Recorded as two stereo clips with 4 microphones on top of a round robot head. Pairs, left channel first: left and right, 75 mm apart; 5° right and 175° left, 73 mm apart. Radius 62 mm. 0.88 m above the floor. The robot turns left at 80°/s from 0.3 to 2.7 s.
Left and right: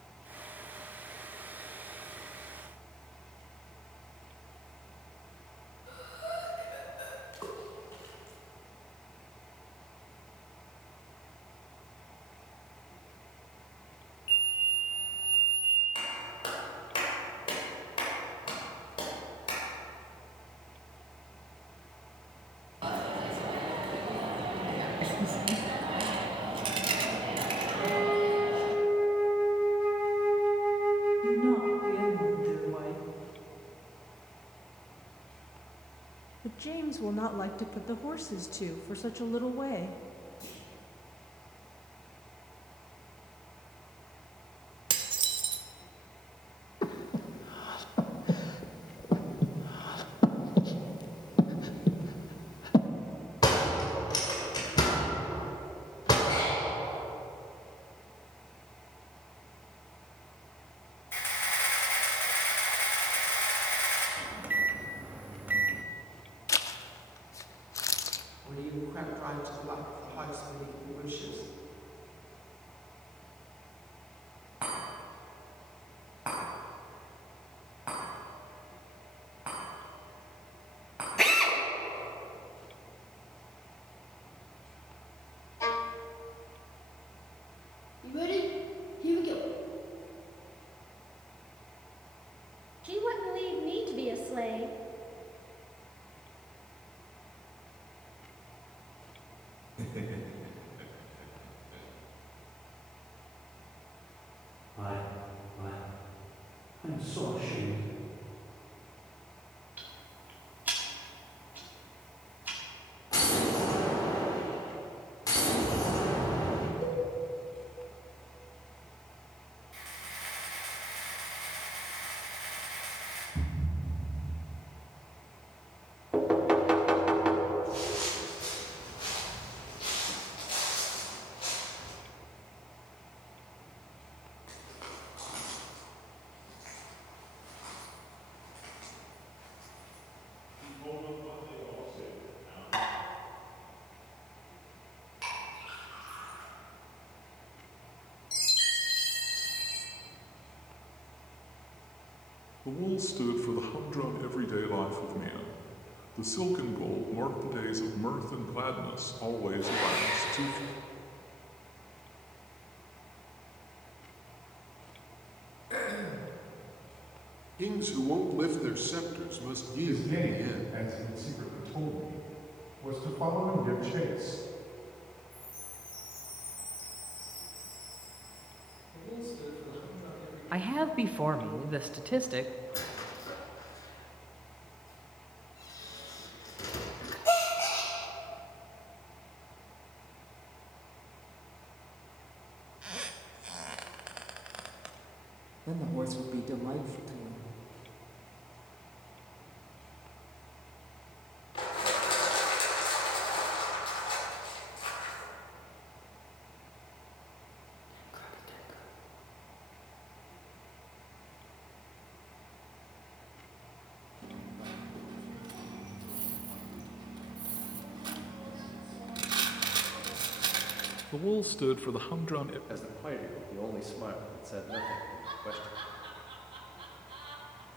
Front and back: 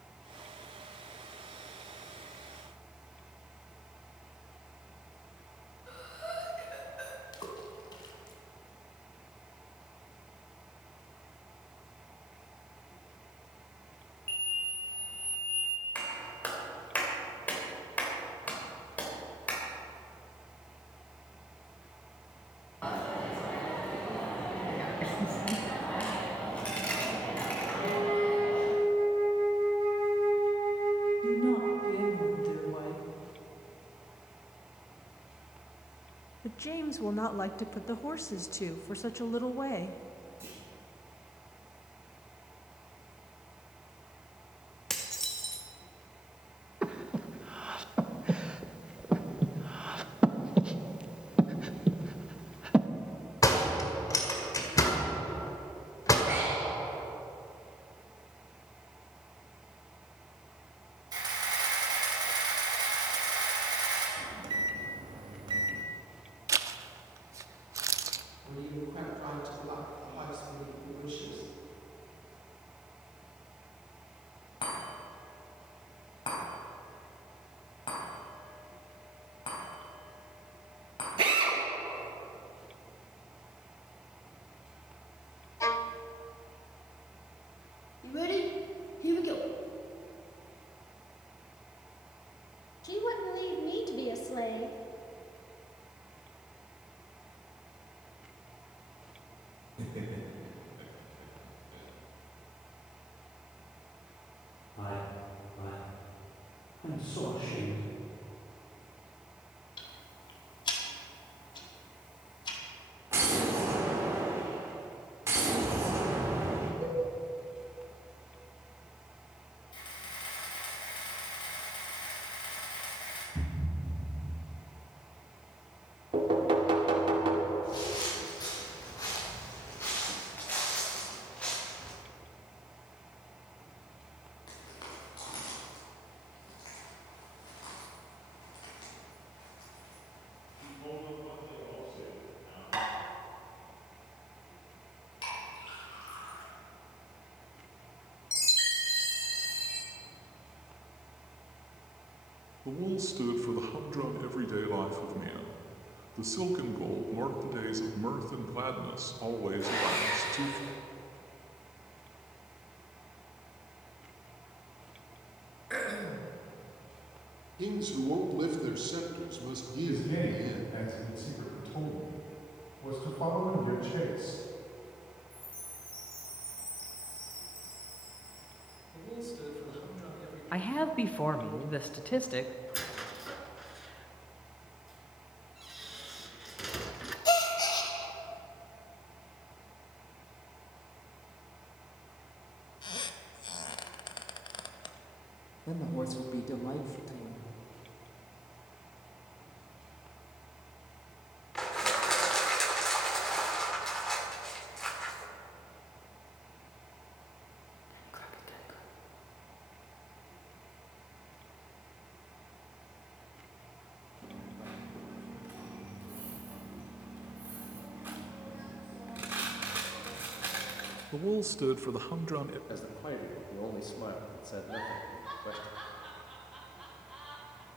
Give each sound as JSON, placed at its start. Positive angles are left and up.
{"t": 5.9, "sound": "breathing", "azimuth_deg": 75, "distance_m": 4.0}
{"t": 7.3, "sound": "a splash", "azimuth_deg": 20, "distance_m": 1.9}
{"t": 14.3, "sound": "an explosion", "azimuth_deg": 55, "distance_m": 3.0}
{"t": 15.9, "sound": "a clap", "azimuth_deg": 65, "distance_m": 3.5}
{"t": 22.8, "sound": "a dropped coin", "azimuth_deg": -80, "distance_m": 1.4}
{"t": 27.8, "sound": "a flute", "azimuth_deg": -160, "distance_m": 3.0}
{"t": 31.2, "sound": "a woman speaking", "azimuth_deg": -15, "distance_m": 2.0}
{"t": 36.4, "sound": "a woman speaking", "azimuth_deg": 40, "distance_m": 0.8}
{"t": 40.4, "sound": "a clunk", "azimuth_deg": 125, "distance_m": 5.5}
{"t": 44.9, "sound": "dishes clattering", "azimuth_deg": -85, "distance_m": 1.0}
{"t": 46.8, "sound": "breathing", "azimuth_deg": 100, "distance_m": 0.7}
{"t": 53.4, "sound": "a door slam", "azimuth_deg": 40, "distance_m": 2.0}
{"t": 56.3, "sound": "breathing", "azimuth_deg": 120, "distance_m": 5.0}
{"t": 61.1, "sound": "a camera shutter", "azimuth_deg": 150, "distance_m": 5.0}
{"t": 64.2, "sound": "a microwave", "azimuth_deg": -160, "distance_m": 1.0}
{"t": 66.5, "sound": "a zipper", "azimuth_deg": 135, "distance_m": 0.5}
{"t": 68.4, "sound": "a woman speaking", "azimuth_deg": -150, "distance_m": 4.5}
{"t": 74.6, "sound": "a chime", "azimuth_deg": -10, "distance_m": 4.0}
{"t": 81.2, "sound": "a drill", "azimuth_deg": 175, "distance_m": 4.0}
{"t": 85.6, "sound": "a violin", "azimuth_deg": 40, "distance_m": 0.8}
{"t": 88.0, "sound": "a child speaking", "azimuth_deg": 45, "distance_m": 1.7}
{"t": 92.8, "sound": "a woman speaking", "azimuth_deg": -20, "distance_m": 1.5}
{"t": 99.8, "sound": "laughter", "azimuth_deg": -135, "distance_m": 3.5}
{"t": 104.8, "sound": "a man speaking", "azimuth_deg": 5, "distance_m": 3.0}
{"t": 109.8, "sound": "ticking", "azimuth_deg": -20, "distance_m": 1.9}
{"t": 113.1, "sound": "an explosion", "azimuth_deg": 125, "distance_m": 3.5}
{"t": 116.8, "sound": "a cowbell", "azimuth_deg": 120, "distance_m": 5.5}
{"t": 119.7, "sound": "a camera shutter", "azimuth_deg": 0, "distance_m": 3.5}
{"t": 123.3, "sound": "a thud", "azimuth_deg": -120, "distance_m": 1.2}
{"t": 126.1, "sound": "knocking", "azimuth_deg": -165, "distance_m": 1.7}
{"t": 127.6, "sound": "footsteps", "azimuth_deg": 15, "distance_m": 5.0}
{"t": 134.5, "sound": "footsteps", "azimuth_deg": 20, "distance_m": 6.0}
{"t": 140.5, "sound": "a man speaking", "azimuth_deg": 10, "distance_m": 4.5}
{"t": 142.7, "sound": "tapping", "azimuth_deg": 135, "distance_m": 4.5}
{"t": 145.2, "sound": "a clink", "azimuth_deg": -5, "distance_m": 6.5}
{"t": 148.3, "sound": "a chime", "azimuth_deg": 45, "distance_m": 4.5}
{"t": 152.7, "sound": "a man speaking", "azimuth_deg": 140, "distance_m": 1.5}
{"t": 159.6, "sound": "sawing", "azimuth_deg": 45, "distance_m": 6.5}
{"t": 165.7, "sound": "throat clearing", "azimuth_deg": 80, "distance_m": 3.0}
{"t": 167.6, "sound": "a man speaking", "azimuth_deg": -150, "distance_m": 1.8}
{"t": 169.8, "sound": "a man speaking", "azimuth_deg": -35, "distance_m": 5.0}
{"t": 175.3, "sound": "a chime", "azimuth_deg": 70, "distance_m": 6.0}
{"t": 178.9, "sound": "a man speaking", "azimuth_deg": 85, "distance_m": 4.5}
{"t": 180.5, "sound": "a man speaking", "azimuth_deg": -45, "distance_m": 0.7}
{"t": 182.7, "sound": "a squeak", "azimuth_deg": 95, "distance_m": 0.9}
{"t": 187.2, "sound": "a gasp", "azimuth_deg": 20, "distance_m": 1.3}
{"t": 192.8, "sound": "a squeak", "azimuth_deg": -10, "distance_m": 0.7}
{"t": 195.7, "sound": "a woman speaking", "azimuth_deg": -40, "distance_m": 1.5}
{"t": 201.6, "sound": "crushing", "azimuth_deg": 80, "distance_m": 2.0}
{"t": 207.9, "sound": "whispering", "azimuth_deg": 50, "distance_m": 1.8}
{"t": 214.2, "sound": "a dropped coin", "azimuth_deg": -110, "distance_m": 0.8}
{"t": 221.1, "sound": "a man speaking", "azimuth_deg": 145, "distance_m": 0.6}
{"t": 222.7, "sound": "a man speaking", "azimuth_deg": 0, "distance_m": 1.4}
{"t": 224.7, "sound": "a giggle", "azimuth_deg": -100, "distance_m": 2.5}